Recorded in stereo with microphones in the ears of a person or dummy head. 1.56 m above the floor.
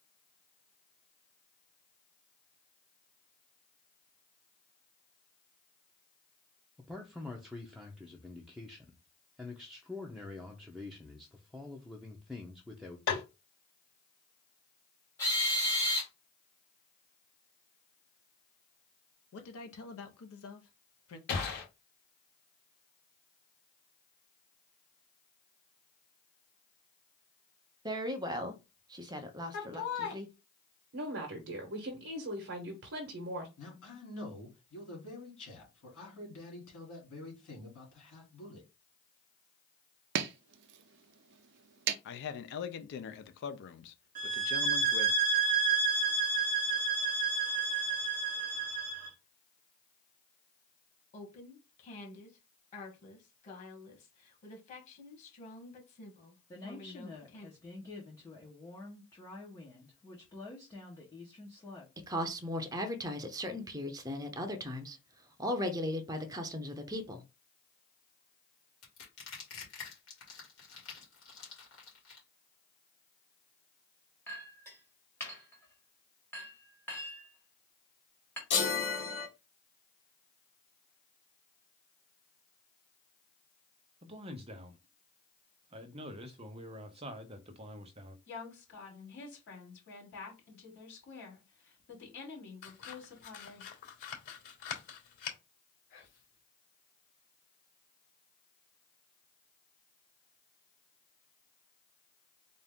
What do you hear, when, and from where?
6.8 s a man speaking: 5° right (ahead or behind), 0.7 m
13.1 s tapping: 70° left (ahead or behind), 2.5 m
15.2 s a drill: 15° left (ahead or behind), 1.3 m
19.3 s a man speaking: 85° left, 1.0 m
21.3 s a gunshot: 55° left (ahead or behind), 2.5 m
27.9 s a woman speaking: 20° right (ahead or behind), 0.7 m
29.5 s laughter: 80° left, 1.7 m
30.9 s a woman speaking: 75° right (ahead or behind), 1.0 m
33.6 s a man speaking: 80° left, 2.5 m
40.1 s chopping: 65° right (ahead or behind), 0.5 m
42.0 s a man speaking: 65° left (ahead or behind), 0.7 m
44.1 s a violin: 50° right (ahead or behind), 0.7 m
51.1 s a woman speaking: 40° left (ahead or behind), 2 m
56.5 s a woman speaking: 15° left (ahead or behind), 0.9 m
62.0 s a woman speaking: 20° right (ahead or behind), 0.6 m
68.8 s crushing: 80° left, 2 m
74.3 s a clink: 10° left (ahead or behind), 1.4 m
78.5 s a chime: 75° left (ahead or behind), 1.2 m
84.0 s a man speaking: 30° right (ahead or behind), 0.7 m
88.3 s a woman speaking: 65° left (ahead or behind), 3 m
92.6 s scissors: 65° left (ahead or behind), 3 m
95.9 s whispering: 60° left (ahead or behind), 1.0 m